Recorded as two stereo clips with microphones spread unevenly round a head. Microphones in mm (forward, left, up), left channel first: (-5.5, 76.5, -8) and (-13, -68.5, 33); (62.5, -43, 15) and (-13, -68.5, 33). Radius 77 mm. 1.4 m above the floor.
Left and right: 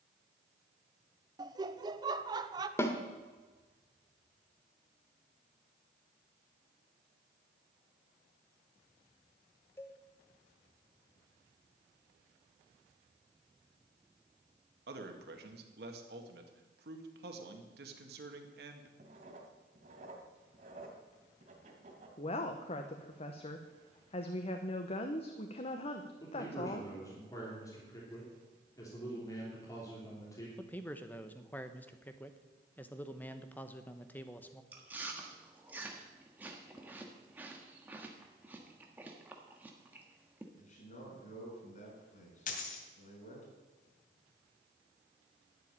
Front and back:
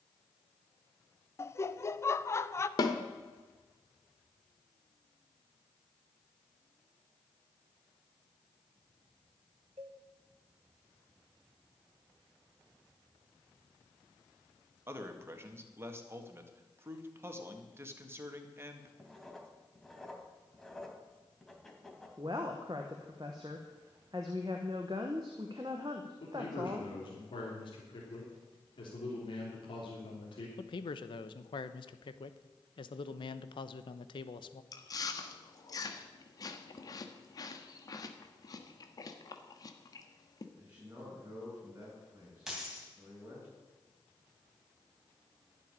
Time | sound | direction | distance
1.4 | laughter | 25° right | 0.9 m
2.8 | a snare drum | straight ahead | 1.3 m
9.8 | a cowbell | 160° left | 1.1 m
14.9 | a man speaking | 105° right | 2 m
19.0 | writing | 75° right | 2.5 m
22.2 | a woman speaking | 135° left | 1.0 m
26.2 | a man speaking | 15° left | 3 m
30.6 | a man speaking | 5° left | 0.9 m
34.7 | chewing | 20° right | 1.4 m
40.6 | a man speaking | 125° left | 7 m
42.5 | a dropped coin | 120° left | 2 m